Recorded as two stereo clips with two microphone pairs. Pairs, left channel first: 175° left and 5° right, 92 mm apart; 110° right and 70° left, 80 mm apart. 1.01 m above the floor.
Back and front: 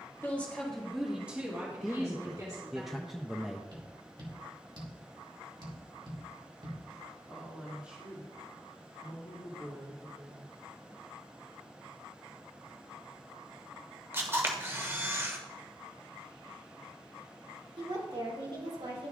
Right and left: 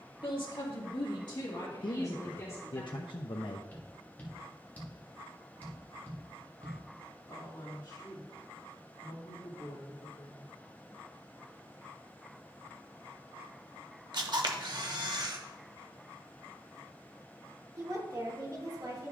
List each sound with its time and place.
0.2 s a woman speaking: 115° right, 2.0 m; by 2.8 s 50° right, 3 m
1.8 s a man speaking: 90° right, 0.7 m
3.7 s tapping: 40° right, 2.0 m
7.3 s a woman speaking: 80° right, 2.5 m
14.1 s a camera shutter: 60° left, 1.1 m
17.8 s a woman speaking: 25° left, 3 m